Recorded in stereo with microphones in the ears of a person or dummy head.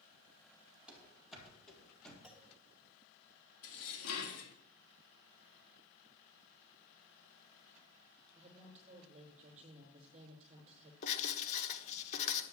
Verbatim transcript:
The old lady Georgina was vain attempt to take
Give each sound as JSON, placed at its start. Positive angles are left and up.
{"t": 0.9, "sound": "running footsteps", "side_deg": -5, "distance_m": 3.0}
{"t": 2.2, "sound": "a clunk", "side_deg": -5, "distance_m": 1.3}
{"t": 3.6, "sound": "dishes clattering", "side_deg": 75, "distance_m": 2.0}
{"t": 8.3, "sound": "a woman speaking", "side_deg": -35, "distance_m": 8.0}
{"t": 11.0, "sound": "writing", "side_deg": 40, "distance_m": 1.2}